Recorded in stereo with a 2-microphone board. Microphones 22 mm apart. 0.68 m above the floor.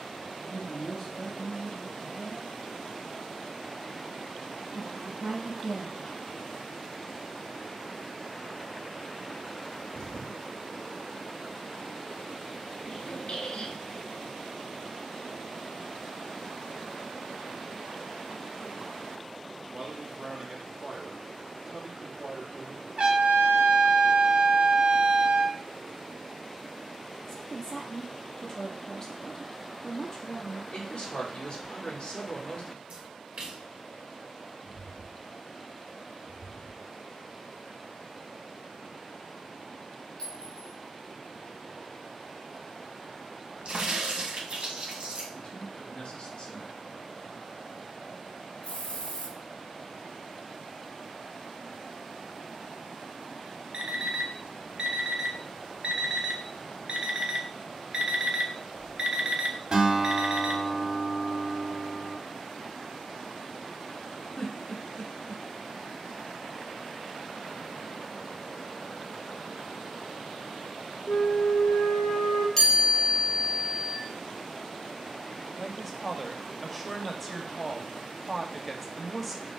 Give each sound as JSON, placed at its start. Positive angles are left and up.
{"t": 0.4, "sound": "a man speaking", "side_deg": 40, "distance_m": 0.8}
{"t": 4.8, "sound": "a woman speaking", "side_deg": -20, "distance_m": 0.9}
{"t": 9.9, "sound": "a thud", "side_deg": 60, "distance_m": 0.8}
{"t": 12.8, "sound": "a squeak", "side_deg": 60, "distance_m": 0.9}
{"t": 19.7, "sound": "a man speaking", "side_deg": -40, "distance_m": 1.4}
{"t": 23.0, "sound": "a trumpet", "side_deg": -65, "distance_m": 0.8}
{"t": 27.3, "sound": "a woman speaking", "side_deg": 25, "distance_m": 0.7}
{"t": 30.7, "sound": "a man speaking", "side_deg": 50, "distance_m": 1.4}
{"t": 32.9, "sound": "a splash", "side_deg": -65, "distance_m": 1.4}
{"t": 34.6, "sound": "footsteps", "side_deg": 0, "distance_m": 1.4}
{"t": 40.2, "sound": "a clink", "side_deg": 55, "distance_m": 3.0}
{"t": 43.6, "sound": "a crack", "side_deg": -65, "distance_m": 1.4}
{"t": 45.3, "sound": "a man speaking", "side_deg": 45, "distance_m": 1.1}
{"t": 48.6, "sound": "a hiss", "side_deg": 65, "distance_m": 0.7}
{"t": 53.7, "sound": "an alarm clock", "side_deg": -50, "distance_m": 0.6}
{"t": 59.7, "sound": "a guitar", "side_deg": -50, "distance_m": 2.0}
{"t": 64.4, "sound": "a giggle", "side_deg": 30, "distance_m": 0.9}
{"t": 71.1, "sound": "a flute", "side_deg": 60, "distance_m": 0.7}
{"t": 72.6, "sound": "a chime", "side_deg": 35, "distance_m": 3.5}
{"t": 75.6, "sound": "a woman speaking", "side_deg": 0, "distance_m": 0.7}